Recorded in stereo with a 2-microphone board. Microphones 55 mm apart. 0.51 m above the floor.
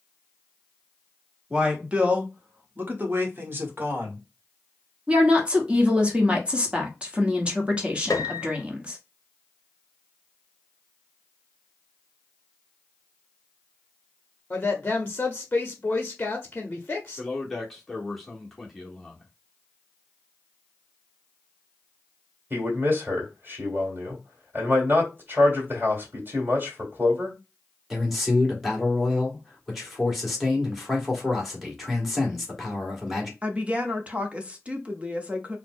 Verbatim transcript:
Why, Bill, look at the way things have gone. We are not so evil as we might suspect from the interpretation of dreams. Or that them subspace Boy Scouts can be fixed? Below decks, there were some twenty alive. He would miss her, she well knew, and might not the charge of the house be too much for Clover? There ensued a battle royal, which for sustained and frightful ferocity transcends the power of imagination. I began our talk as stupidly as I could.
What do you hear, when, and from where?
1.5 s a man speaking: 15° right (ahead or behind), 1.2 m; by 4.2 s 40° right (ahead or behind), 1.6 m
5.1 s a woman speaking: 20° right (ahead or behind), 1.1 m
8.1 s a piano: 85° left, 0.5 m
14.5 s a woman speaking: 25° left (ahead or behind), 0.8 m
17.2 s a man speaking: centre (ahead or behind), 1.3 m
22.5 s a man speaking: 40° right (ahead or behind), 1.7 m
27.9 s a man speaking: centre (ahead or behind), 1.7 m
33.4 s a woman speaking: 25° right (ahead or behind), 0.8 m